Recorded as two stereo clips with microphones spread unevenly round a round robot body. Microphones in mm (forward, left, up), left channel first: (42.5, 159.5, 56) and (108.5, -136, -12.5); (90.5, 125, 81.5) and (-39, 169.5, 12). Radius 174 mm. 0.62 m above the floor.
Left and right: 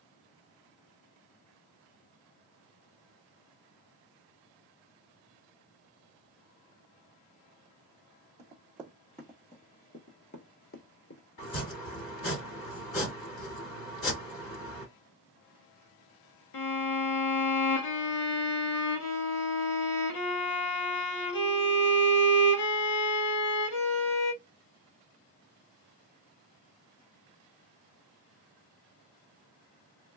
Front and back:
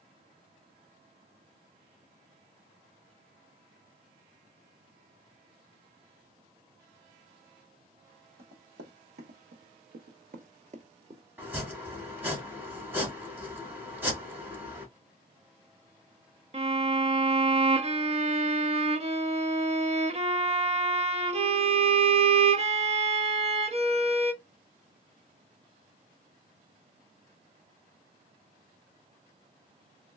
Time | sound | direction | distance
8.4 | running footsteps | 165° right | 1.2 m
11.4 | chopping | 120° left | 1.7 m
16.5 | a violin | 135° left | 0.8 m